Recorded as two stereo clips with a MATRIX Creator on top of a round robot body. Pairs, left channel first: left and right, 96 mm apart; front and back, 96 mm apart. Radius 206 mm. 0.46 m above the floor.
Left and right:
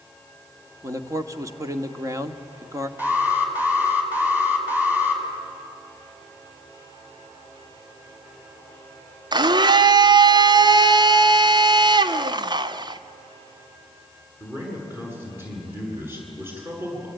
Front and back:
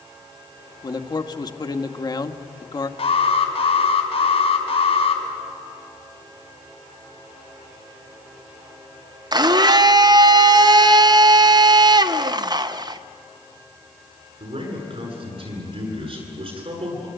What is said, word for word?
When the corpse was put in the ground, the guard... The reign of Constantine Mucus was troubled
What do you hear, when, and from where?
0.8 s a man speaking: 35° right, 1.6 m
3.0 s an alarm: 15° right, 5 m
9.3 s a blender: 135° right, 0.8 m
14.4 s a man speaking: 160° right, 9 m